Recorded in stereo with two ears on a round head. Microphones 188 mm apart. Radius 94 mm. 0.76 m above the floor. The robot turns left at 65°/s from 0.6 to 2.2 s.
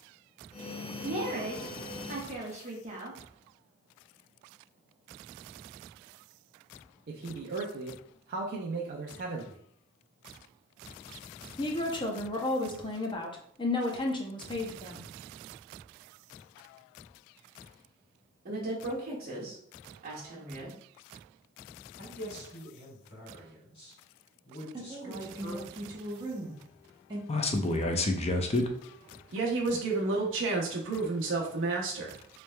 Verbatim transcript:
Marriage? I fairly shrieked out. If he be earthly, how can he make others heavenly? Negro children were always playing about, and no attention was paid to them. And the dead broke Higgses? Asked Henriette. I guess we have variants. Would describe Earth into a room. And possibly, I suggested. Yet he was given little chance to prove himself the master.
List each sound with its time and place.
1.0 s a woman speaking: 50° right, 1.3 m; by 3.2 s 125° right, 1.3 m
7.1 s a man speaking: 45° right (ahead or behind), 0.6 m
11.6 s a woman speaking: 25° left (ahead or behind), 0.7 m
18.4 s a woman speaking: 45° right (ahead or behind), 1.3 m
22.0 s a man speaking: 65° left (ahead or behind), 2.5 m
24.7 s a woman speaking: 20° right (ahead or behind), 0.8 m
27.3 s a man speaking: 30° left (ahead or behind), 0.5 m
29.3 s a woman speaking: 60° right (ahead or behind), 0.9 m